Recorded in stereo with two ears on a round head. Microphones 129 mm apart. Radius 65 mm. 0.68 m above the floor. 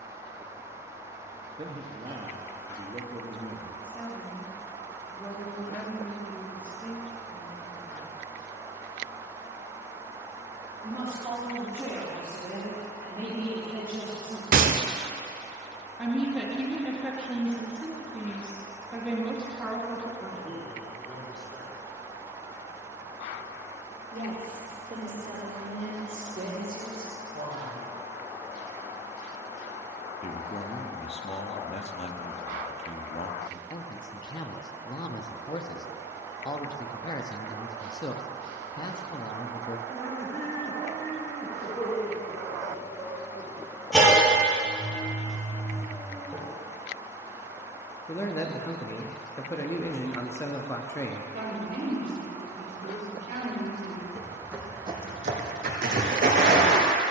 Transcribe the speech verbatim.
Finish line to be looked over here. Whether you ever be distinct, you must follow the trail, I said. Maybe it catches something. I mean that human affections and sympathies are the most powerful weapon. Yes, it is a man's ways. They were growing in a small, nest-like region between rock. Elephants and camels, llamas and horses, all which in comparison to these and silk, passed along with their We learned that the company had put a new engine on the seven o'clock train.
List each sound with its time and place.
1.6 s a man speaking: 35° right (ahead or behind), 0.9 m
3.8 s a woman speaking: 10° left (ahead or behind), 1.7 m
10.8 s a woman speaking: 20° right (ahead or behind), 1.9 m
14.5 s a gunshot: 65° right (ahead or behind), 0.5 m
16.0 s a woman speaking: 10° right (ahead or behind), 1.1 m
20.2 s a man speaking: 5° left (ahead or behind), 1.5 m
24.1 s a woman speaking: 60° right (ahead or behind), 2.5 m
26.1 s a woman speaking: 75° right (ahead or behind), 1.9 m
30.2 s a man speaking: 45° left (ahead or behind), 0.6 m
33.7 s a man speaking: 30° left (ahead or behind), 0.5 m
39.9 s laughter: 25° left (ahead or behind), 1.6 m
43.9 s a bell: 5° left (ahead or behind), 2.5 m
48.1 s a man speaking: 20° left (ahead or behind), 0.6 m
51.3 s a woman speaking: 70° right (ahead or behind), 2.5 m
54.1 s footsteps: centre (ahead or behind), 2.0 m; by 56.9 s 55° right (ahead or behind), 3 m